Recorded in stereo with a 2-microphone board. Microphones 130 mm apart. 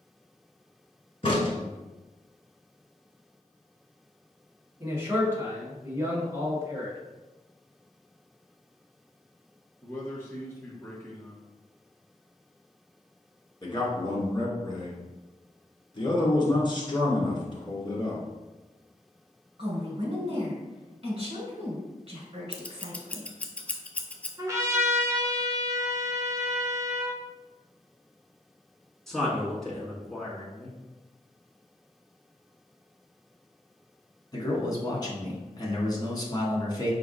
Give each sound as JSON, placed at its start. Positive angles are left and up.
{"t": 1.2, "sound": "a crack", "side_deg": 45, "distance_m": 1.3}
{"t": 4.8, "sound": "a man speaking", "side_deg": -20, "distance_m": 1.5}
{"t": 9.8, "sound": "a man speaking", "side_deg": 20, "distance_m": 2.0}
{"t": 13.6, "sound": "a man speaking", "side_deg": 35, "distance_m": 1.7}
{"t": 19.6, "sound": "a woman speaking", "side_deg": -40, "distance_m": 1.4}
{"t": 22.5, "sound": "scissors", "side_deg": 10, "distance_m": 0.5}
{"t": 24.4, "sound": "a trumpet", "side_deg": -25, "distance_m": 1.2}
{"t": 29.1, "sound": "a man speaking", "side_deg": 0, "distance_m": 1.9}
{"t": 34.3, "sound": "a man speaking", "side_deg": 30, "distance_m": 1.1}